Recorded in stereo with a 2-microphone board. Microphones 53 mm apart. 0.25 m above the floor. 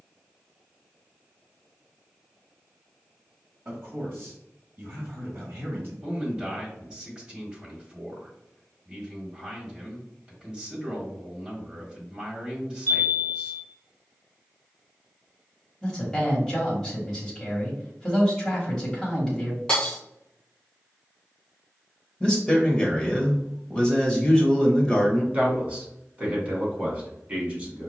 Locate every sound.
3.6 s a man speaking: 35° right (ahead or behind), 1.8 m
6.0 s a man speaking: 15° right (ahead or behind), 1.6 m
12.9 s a chime: 35° left (ahead or behind), 1.6 m
15.8 s a man speaking: 10° left (ahead or behind), 1.4 m
19.7 s breaking glass: 15° left (ahead or behind), 1.6 m
22.2 s a man speaking: 15° left (ahead or behind), 1.0 m
25.3 s a man speaking: 25° right (ahead or behind), 1.8 m